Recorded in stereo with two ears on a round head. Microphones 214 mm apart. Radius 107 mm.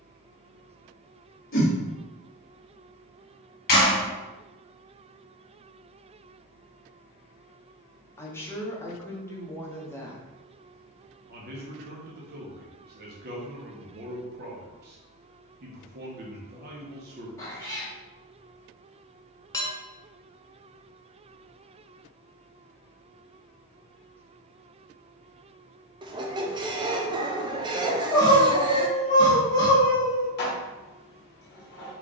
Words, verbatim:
I'm sure I couldn't do more than that. On his return to the Philippines as governor of the Moro province, he performed an invaluable service.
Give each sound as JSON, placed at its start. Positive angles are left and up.
{"t": 1.5, "sound": "a whoosh", "side_deg": 55, "distance_m": 1.8}
{"t": 3.7, "sound": "a clap", "side_deg": 40, "distance_m": 1.8}
{"t": 8.2, "sound": "a woman speaking", "side_deg": 10, "distance_m": 0.9}
{"t": 11.3, "sound": "a man speaking", "side_deg": -40, "distance_m": 0.9}
{"t": 17.4, "sound": "a cat meowing", "side_deg": 15, "distance_m": 1.3}
{"t": 19.5, "sound": "dishes clattering", "side_deg": 15, "distance_m": 1.0}
{"t": 26.0, "sound": "a squeak", "side_deg": -20, "distance_m": 0.5}
{"t": 27.9, "sound": "crying", "side_deg": 15, "distance_m": 1.1}
{"t": 30.4, "sound": "dishes clattering", "side_deg": 45, "distance_m": 1.5}